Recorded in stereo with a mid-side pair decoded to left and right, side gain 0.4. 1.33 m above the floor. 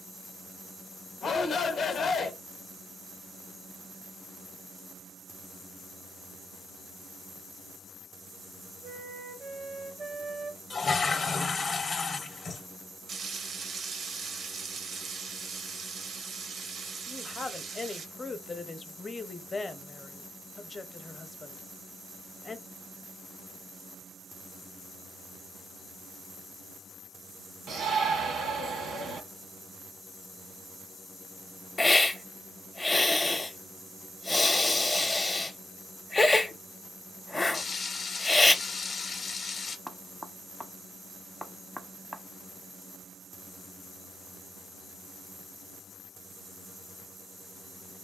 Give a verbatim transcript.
You haven't any proof that it is really them, Mary, objected her husband. And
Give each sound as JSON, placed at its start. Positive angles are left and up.
{"t": 1.2, "sound": "a shout", "azimuth_deg": 55, "distance_m": 0.7}
{"t": 8.8, "sound": "a flute", "azimuth_deg": -55, "distance_m": 0.5}
{"t": 10.7, "sound": "a toilet flushing", "azimuth_deg": 45, "distance_m": 0.7}
{"t": 13.1, "sound": "frying", "azimuth_deg": -60, "distance_m": 0.6}
{"t": 17.1, "sound": "a woman speaking", "azimuth_deg": 35, "distance_m": 0.6}
{"t": 27.7, "sound": "a shout", "azimuth_deg": -70, "distance_m": 0.8}
{"t": 31.8, "sound": "a hiss", "azimuth_deg": 20, "distance_m": 0.5}
{"t": 37.5, "sound": "frying", "azimuth_deg": 50, "distance_m": 0.8}
{"t": 39.9, "sound": "knocking", "azimuth_deg": 5, "distance_m": 0.5}